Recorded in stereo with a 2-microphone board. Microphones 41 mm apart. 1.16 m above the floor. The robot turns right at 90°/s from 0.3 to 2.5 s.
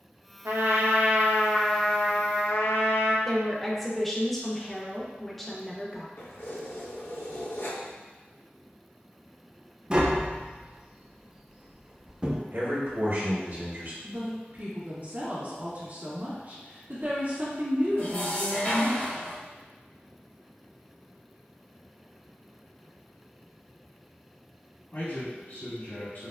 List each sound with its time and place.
0.5 s a trumpet: 105° right, 0.5 m; by 3.1 s 80° left, 0.5 m
3.2 s a woman speaking: 5° left (ahead or behind), 0.7 m
6.2 s keys jangling: 65° left (ahead or behind), 0.7 m
9.9 s tapping: 25° right (ahead or behind), 0.5 m
12.5 s a man speaking: 75° right (ahead or behind), 1.8 m
14.0 s a woman speaking: 50° right (ahead or behind), 1.6 m
18.0 s dishes clattering: 55° left (ahead or behind), 1.9 m
24.9 s a man speaking: 55° left (ahead or behind), 1.9 m